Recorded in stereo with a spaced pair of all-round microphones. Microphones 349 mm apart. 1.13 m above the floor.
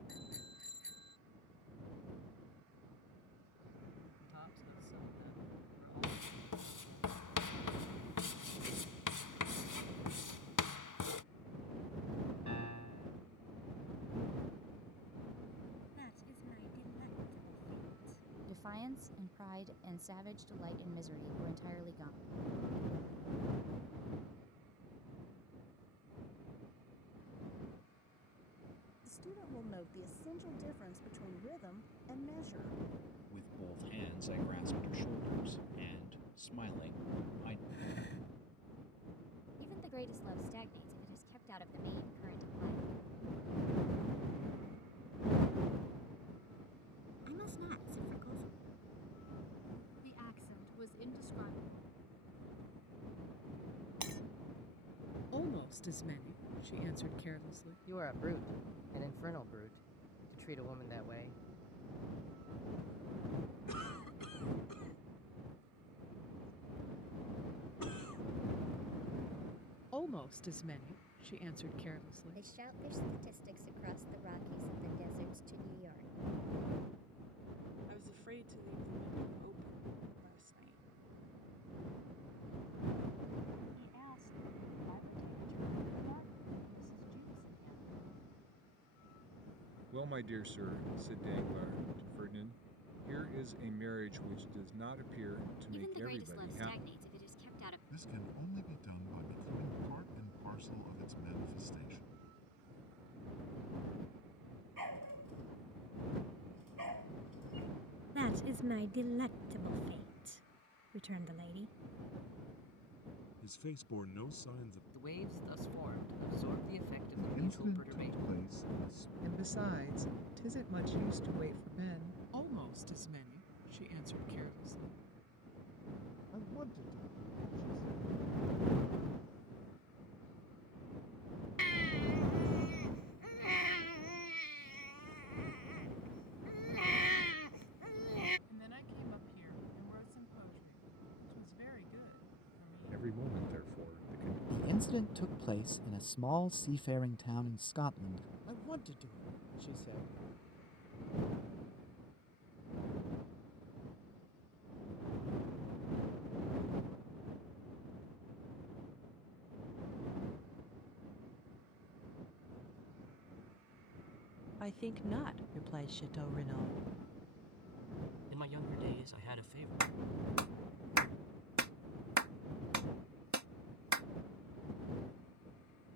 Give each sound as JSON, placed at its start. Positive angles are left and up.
{"t": 0.1, "sound": "a bicycle bell", "side_deg": -85}
{"t": 4.2, "sound": "a man speaking", "side_deg": 60}
{"t": 6.0, "sound": "writing", "side_deg": 60}
{"t": 12.5, "sound": "a piano", "side_deg": -50}
{"t": 16.0, "sound": "a woman speaking", "side_deg": 30}
{"t": 18.5, "sound": "a woman speaking", "side_deg": -10}
{"t": 29.1, "sound": "a woman speaking", "side_deg": 10}
{"t": 33.3, "sound": "a man speaking", "side_deg": 20}
{"t": 37.7, "sound": "a drawer", "side_deg": 30}
{"t": 39.6, "sound": "a woman speaking", "side_deg": 10}
{"t": 47.3, "sound": "a woman speaking", "side_deg": -30}
{"t": 50.0, "sound": "a woman speaking", "side_deg": 50}
{"t": 54.0, "sound": "breaking glass", "side_deg": -75}
{"t": 55.3, "sound": "a woman speaking", "side_deg": 30}
{"t": 57.9, "sound": "a man speaking", "side_deg": 10}
{"t": 63.7, "sound": "a cough", "side_deg": 70}
{"t": 69.9, "sound": "a woman speaking", "side_deg": 5}
{"t": 72.3, "sound": "a woman speaking", "side_deg": -25}
{"t": 77.9, "sound": "a woman speaking", "side_deg": -35}
{"t": 83.8, "sound": "a woman speaking", "side_deg": -65}
{"t": 89.9, "sound": "a man speaking", "side_deg": -35}
{"t": 95.7, "sound": "a woman speaking", "side_deg": 55}
{"t": 97.9, "sound": "a man speaking", "side_deg": 55}
{"t": 104.8, "sound": "a dog barking", "side_deg": -70}
{"t": 108.2, "sound": "a woman speaking", "side_deg": -35}
{"t": 113.4, "sound": "a man speaking", "side_deg": 55}
{"t": 114.9, "sound": "a man speaking", "side_deg": 60}
{"t": 117.2, "sound": "a man speaking", "side_deg": 50}
{"t": 119.2, "sound": "a woman speaking", "side_deg": -35}
{"t": 122.3, "sound": "a woman speaking", "side_deg": -60}
{"t": 126.3, "sound": "a man speaking", "side_deg": 10}
{"t": 131.6, "sound": "a baby crying", "side_deg": 70}
{"t": 138.5, "sound": "a woman speaking", "side_deg": 85}
{"t": 142.9, "sound": "a man speaking", "side_deg": -30}
{"t": 144.5, "sound": "a man speaking", "side_deg": 15}
{"t": 148.5, "sound": "a man speaking", "side_deg": 15}
{"t": 164.6, "sound": "a woman speaking", "side_deg": 0}
{"t": 168.3, "sound": "a man speaking", "side_deg": -75}
{"t": 169.8, "sound": "a clap", "side_deg": -50}